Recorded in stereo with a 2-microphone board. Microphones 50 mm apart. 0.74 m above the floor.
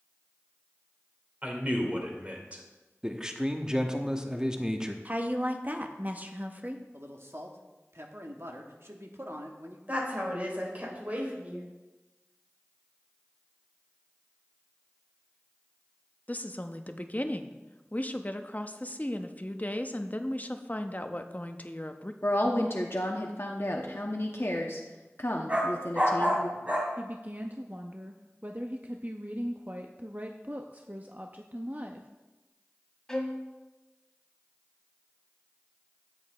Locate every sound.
1.4 s a man speaking: 30° right (ahead or behind), 2 m
3.0 s a man speaking: 15° right (ahead or behind), 1.0 m
5.0 s a woman speaking: 35° right (ahead or behind), 0.9 m
6.9 s a man speaking: 60° right (ahead or behind), 1.4 m
9.9 s a woman speaking: 30° right (ahead or behind), 3 m
16.3 s a woman speaking: 30° left (ahead or behind), 0.7 m
22.2 s a woman speaking: 50° left (ahead or behind), 0.9 m
25.5 s a dog barking: 30° right (ahead or behind), 2.5 m
27.0 s a woman speaking: 35° right (ahead or behind), 0.6 m
33.1 s a violin: 15° left (ahead or behind), 1.2 m